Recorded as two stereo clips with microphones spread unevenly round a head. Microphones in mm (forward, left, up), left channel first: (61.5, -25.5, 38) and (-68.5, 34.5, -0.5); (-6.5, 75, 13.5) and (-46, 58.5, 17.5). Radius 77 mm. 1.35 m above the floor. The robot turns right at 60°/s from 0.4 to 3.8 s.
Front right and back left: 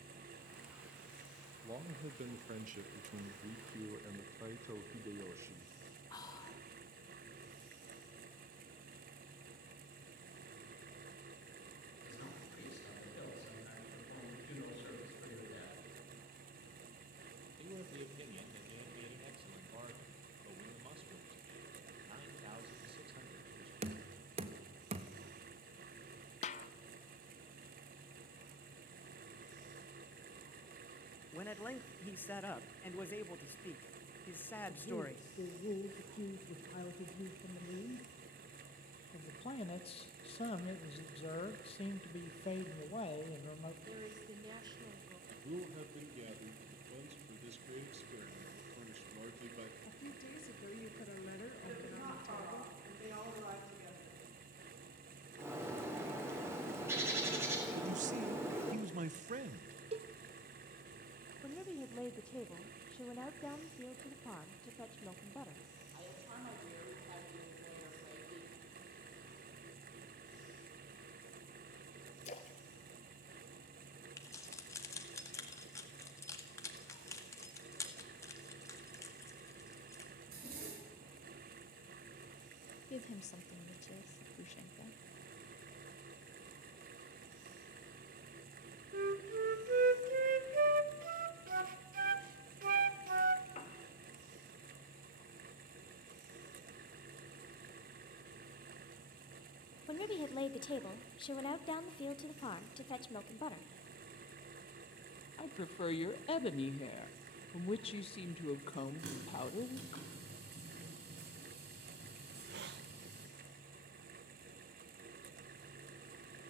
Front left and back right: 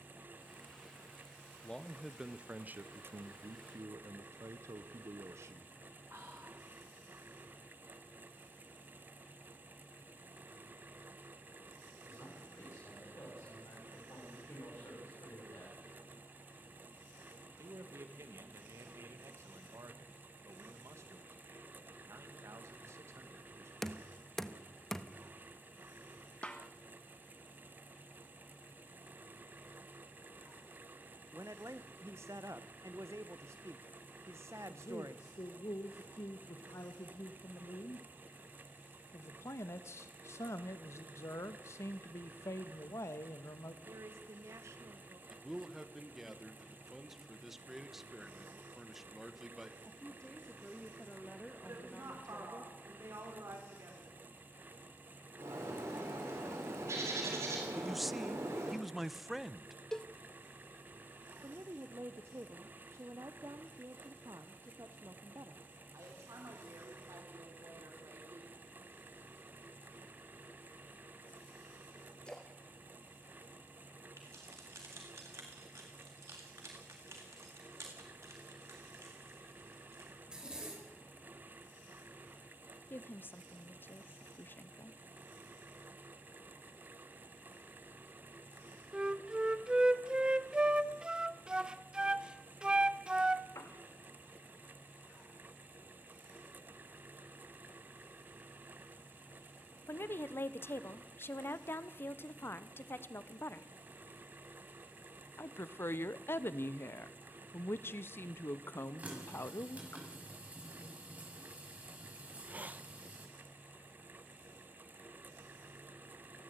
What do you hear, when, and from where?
1.6 s a man speaking: 90° left, 0.8 m; by 5.7 s 140° right, 0.8 m
6.1 s whispering: 90° right, 1.4 m
12.0 s a man speaking: 15° right, 8 m
17.6 s a man speaking: 155° right, 2 m
23.8 s knocking: 105° left, 1.4 m
26.4 s a snare drum: 60° right, 0.6 m
31.3 s a man speaking: 100° right, 0.6 m
34.7 s a man speaking: 15° left, 1.3 m
39.1 s a man speaking: 25° left, 1.2 m
43.9 s a woman speaking: 145° right, 1.0 m
45.3 s a man speaking: 120° left, 1.7 m
49.9 s a woman speaking: 55° right, 2 m
51.6 s a woman speaking: 165° right, 5.5 m
55.4 s a bird: 130° right, 3.5 m
57.7 s a man speaking: 115° left, 0.8 m
59.9 s a cowbell: 100° left, 0.6 m
61.4 s a woman speaking: 110° right, 0.6 m
65.9 s a woman speaking: 150° right, 3 m
72.2 s a splash: 60° right, 1.3 m
74.2 s keys jangling: 95° right, 1.9 m
80.2 s a zipper: 135° left, 6.5 m
82.9 s a woman speaking: 20° left, 0.6 m
88.9 s a flute: 135° left, 1.1 m
93.5 s a piano: 15° left, 1.4 m
99.9 s a woman speaking: 35° left, 0.9 m
105.4 s a woman speaking: 30° left, 0.8 m
109.0 s a running tap: 150° left, 6.5 m
112.3 s a hiss: 155° left, 1.0 m